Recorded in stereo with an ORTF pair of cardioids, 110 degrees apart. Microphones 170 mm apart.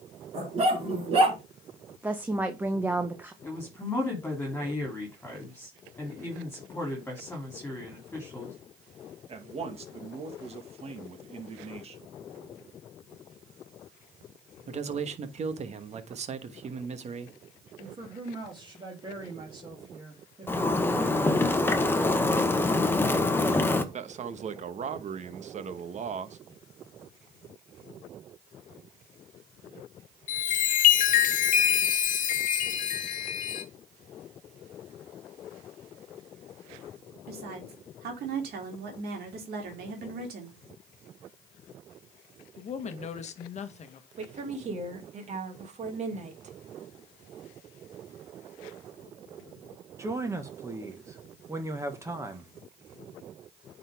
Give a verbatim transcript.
Thus he might bring down the... It was promoted by the Nairi tribes, and even supported by some Assyrian officials. At once, the north was aflame with indignation. Would desolation appeal to him like the sight of human misery? And for whom else should I bury myself here? That sounds like a robbery instead of a loss. Besides, how can I tell in what manner this letter may have been written? The woman noticed nothing of... Wait for me here an hour before midnight. Join us, please, when you have time.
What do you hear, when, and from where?
0.3 s a dog barking: 40° right, 4.5 m; by 1.4 s 35° right, 4.5 m
2.0 s a woman speaking: 10° right, 0.9 m
3.4 s a woman speaking: 10° left, 2.5 m
9.3 s a man speaking: 35° right, 1.7 m
14.7 s a man speaking: 40° right, 1.3 m
17.8 s a man speaking: 30° right, 2.5 m
20.5 s a zipper: 15° left, 1.1 m
23.9 s a man speaking: 45° right, 1.1 m
30.3 s a chime: 55° left, 1.3 m
37.3 s a woman speaking: 70° right, 2.5 m
42.6 s a woman speaking: 40° left, 1.2 m
44.2 s a woman speaking: 45° right, 2.5 m
50.0 s a man speaking: 15° right, 1.3 m